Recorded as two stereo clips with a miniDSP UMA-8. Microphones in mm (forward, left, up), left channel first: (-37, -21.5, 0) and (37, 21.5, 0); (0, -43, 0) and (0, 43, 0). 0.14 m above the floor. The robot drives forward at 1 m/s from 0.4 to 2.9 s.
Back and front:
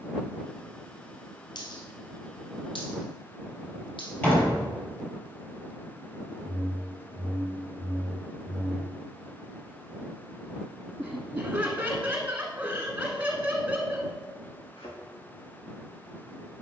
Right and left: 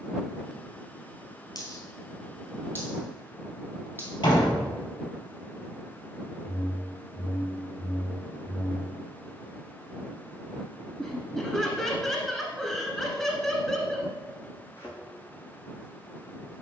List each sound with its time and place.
1.6 s a dropped coin: 130° right, 1.6 m; by 4.1 s 155° right, 2.5 m
4.2 s a door slam: 75° right, 3 m
6.5 s a whoosh: 45° right, 0.8 m
11.0 s laughter: 15° right, 1.2 m
14.8 s a thud: 150° right, 3.5 m